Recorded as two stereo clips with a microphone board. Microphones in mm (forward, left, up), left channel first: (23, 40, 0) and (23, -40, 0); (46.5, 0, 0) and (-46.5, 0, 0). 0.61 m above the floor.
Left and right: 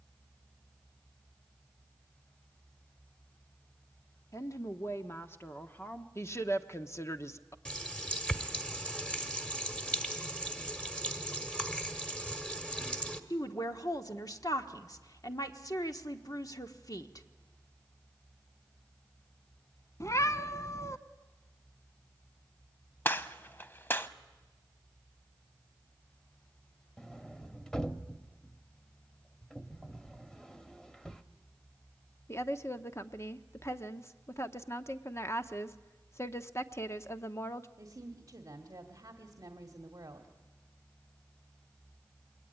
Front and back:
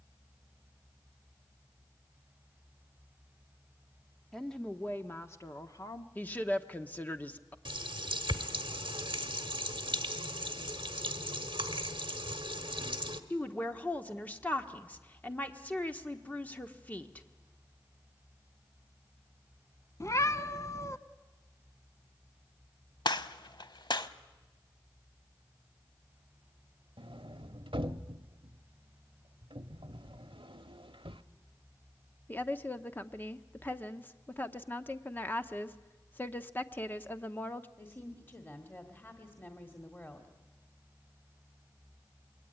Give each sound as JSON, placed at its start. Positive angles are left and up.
{"t": 4.3, "sound": "a woman speaking", "azimuth_deg": 85, "distance_m": 1.1}
{"t": 6.2, "sound": "a woman speaking", "azimuth_deg": 60, "distance_m": 1.0}
{"t": 7.7, "sound": "a running tap", "azimuth_deg": 165, "distance_m": 1.3}
{"t": 13.3, "sound": "a woman speaking", "azimuth_deg": 70, "distance_m": 1.4}
{"t": 20.0, "sound": "a cat meowing", "azimuth_deg": 50, "distance_m": 0.8}
{"t": 23.1, "sound": "a gunshot", "azimuth_deg": 30, "distance_m": 0.8}
{"t": 27.0, "sound": "a sliding door", "azimuth_deg": 170, "distance_m": 0.7}
{"t": 32.3, "sound": "a woman speaking", "azimuth_deg": 60, "distance_m": 0.8}
{"t": 37.8, "sound": "a woman speaking", "azimuth_deg": -60, "distance_m": 1.7}